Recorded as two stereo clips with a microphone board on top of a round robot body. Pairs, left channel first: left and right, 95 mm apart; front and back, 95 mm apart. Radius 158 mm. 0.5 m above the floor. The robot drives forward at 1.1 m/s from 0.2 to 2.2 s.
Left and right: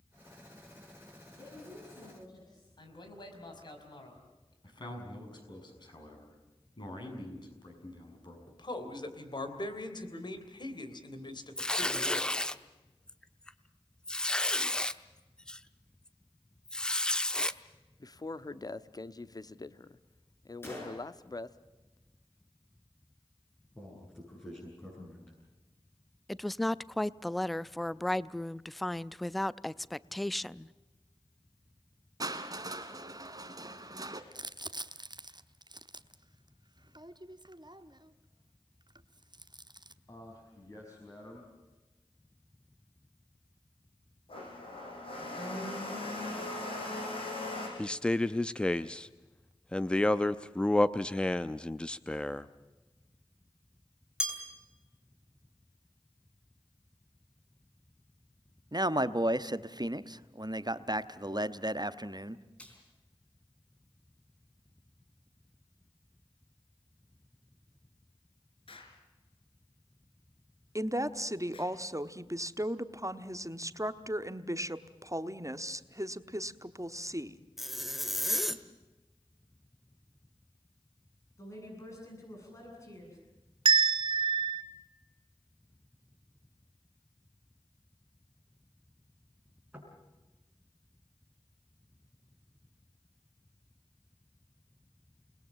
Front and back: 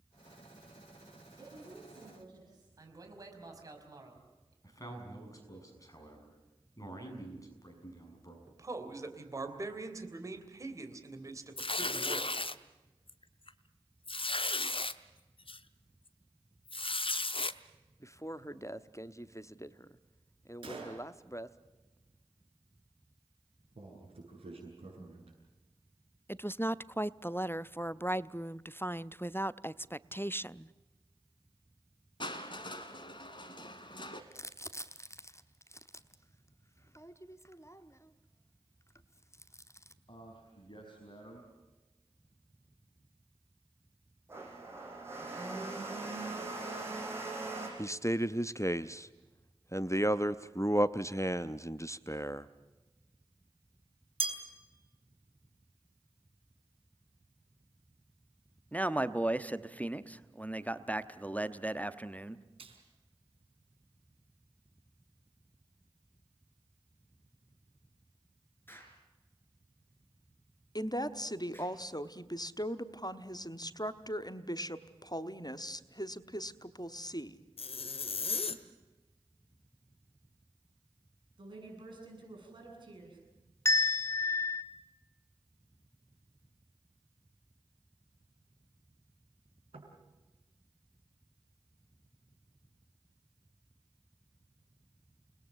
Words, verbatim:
I'm going away to Moscow tomorrow. I found no explosives, however, nor any means of breaking down the burrow. Proposed that the barbarians had remained pagans in the midst of the pagan war. Before her death, Genji visited her, and with her last breath, fall of the provisional government. It was not quite the letter for a bridegroom to find without expectation. Why would you be so loud now? Ah, uh, yes, madam. He stated his case, and the other threw up his hands in despair. Now, my boy, said the Phoenix, when they got back to the ledge that afternoon. In that city also he bestowed upon his instructor and bishop Paulinus his episcopal see. The lady burst into a flood of tears.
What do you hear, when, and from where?
1.4 s a woman speaking: 135° left, 7 m; by 2.7 s 140° left, 8 m
2.8 s a man speaking: 130° left, 5 m
4.6 s a man speaking: 50° left, 6.5 m
8.5 s a man speaking: 125° left, 3 m
11.6 s tearing paper: 10° left, 0.9 m
18.0 s a man speaking: 50° left, 1.1 m
20.6 s a gunshot: 155° left, 7.5 m
23.8 s a man speaking: 165° left, 8 m
26.3 s a woman speaking: 5° left, 0.6 m
32.2 s crushing: 40° right, 1.1 m
34.3 s crumpling: 55° right, 1.1 m
40.1 s a man speaking: 35° left, 4.5 m
44.3 s a blender: 115° left, 7 m
47.8 s a man speaking: 20° left, 0.8 m
54.2 s a bell: 170° right, 3 m
58.7 s a man speaking: 70° right, 1.1 m
62.6 s a splash: 165° left, 3.5 m
68.7 s an explosion: 65° left, 4 m
70.8 s a woman speaking: 40° right, 1.2 m
77.6 s a zipper: straight ahead, 1.1 m
81.4 s a woman speaking: 150° left, 8 m
83.7 s a bell: 60° right, 0.6 m
89.7 s knocking: 165° right, 5 m